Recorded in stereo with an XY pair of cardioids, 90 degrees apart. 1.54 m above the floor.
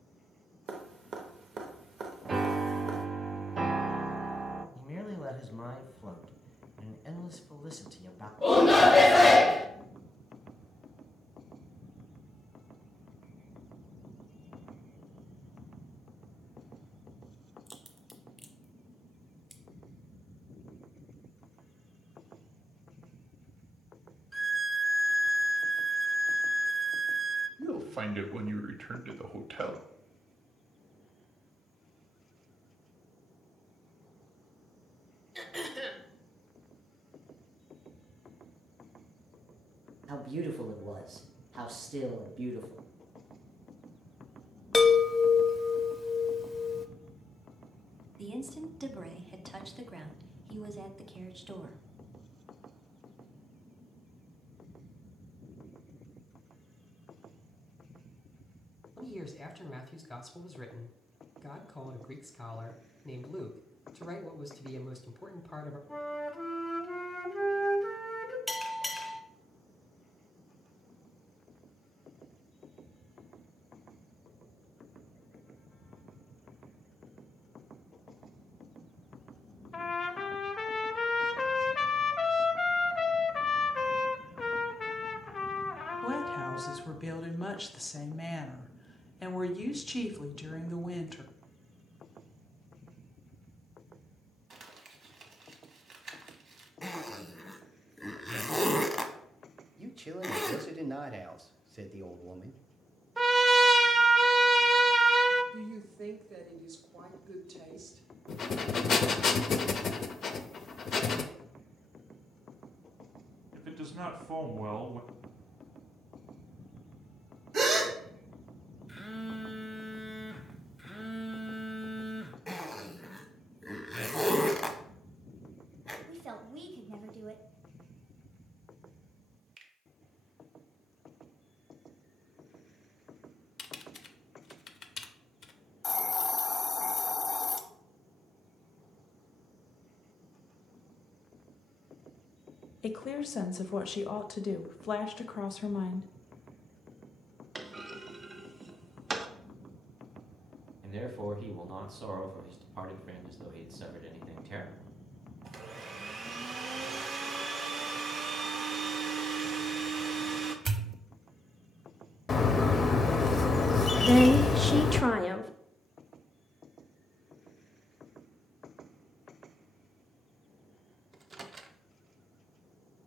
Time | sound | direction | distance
0.7 | dripping | 65° right | 0.7 m
2.2 | a piano | 40° right | 0.6 m
4.8 | a man speaking | 10° left | 1.0 m
8.4 | a shout | 25° left | 0.6 m
17.7 | a crack | 5° left | 1.0 m
24.3 | a violin | 15° right | 0.6 m
27.6 | a man speaking | 50° right | 0.8 m
35.4 | throat clearing | 5° right | 0.8 m
40.1 | a man speaking | 60° right | 0.9 m
44.7 | a chime | 20° left | 0.6 m
48.2 | a woman speaking | 25° right | 0.8 m
59.0 | a man speaking | 15° left | 0.8 m
65.9 | a flute | 5° left | 0.9 m
68.5 | a bell | straight ahead | 0.8 m
79.7 | a trumpet | 35° left | 0.6 m
86.0 | a woman speaking | 20° left | 0.8 m
94.5 | crumpling | 60° right | 0.9 m
96.8 | a zipper | 5° left | 1.0 m
99.8 | a man speaking | 25° right | 0.7 m
103.2 | a trumpet | 25° right | 0.6 m
105.5 | a woman speaking | 70° right | 0.8 m
108.3 | breathing | 55° left | 0.5 m
113.5 | a man speaking | 60° right | 0.9 m
117.5 | a gasp | 60° right | 0.8 m
118.9 | a phone buzzing | 5° right | 0.8 m
122.5 | a zipper | 5° left | 1.0 m
126.1 | a woman speaking | 60° right | 0.8 m
129.6 | a finger snap | 65° right | 0.7 m
133.6 | typing on a keyboard | 55° left | 0.5 m
135.8 | a hiss | 40° left | 0.6 m
142.8 | a woman speaking | 65° left | 0.6 m
147.6 | a clunk | 35° right | 0.6 m
150.8 | a man speaking | 60° right | 0.9 m
155.4 | a blender | 55° right | 0.6 m
160.7 | a pop | 40° right | 0.8 m
162.3 | a bird | 45° left | 0.6 m
164.0 | a woman speaking | 15° left | 0.6 m
171.1 | a microwave | 40° right | 0.5 m